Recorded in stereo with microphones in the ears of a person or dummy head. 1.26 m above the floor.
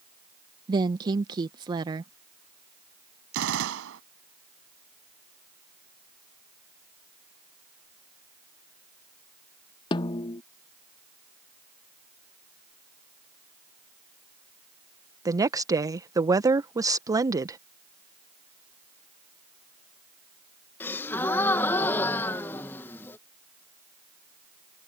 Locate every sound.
0.7 s a woman speaking: 20° right (ahead or behind)
3.3 s a gunshot: 75° right (ahead or behind)
9.9 s a snare drum: 25° left (ahead or behind)
15.2 s a woman speaking: 20° right (ahead or behind)
20.8 s a gasp: 10° left (ahead or behind)